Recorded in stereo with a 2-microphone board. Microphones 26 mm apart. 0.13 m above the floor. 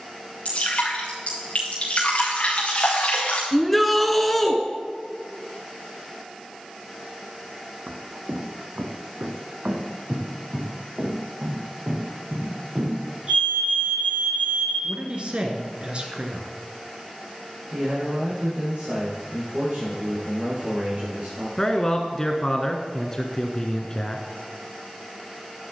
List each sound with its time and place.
0.5 s dripping: 45° left (ahead or behind), 4 m
3.5 s a shout: 5° left (ahead or behind), 1.5 m
7.9 s footsteps: 80° right, 1.6 m; by 13.0 s 50° right (ahead or behind), 4 m
13.3 s a fire alarm: 50° right (ahead or behind), 4 m
14.8 s a man speaking: 45° right (ahead or behind), 2 m
17.7 s a man speaking: 65° right (ahead or behind), 6.5 m
21.6 s a man speaking: 15° left (ahead or behind), 1.3 m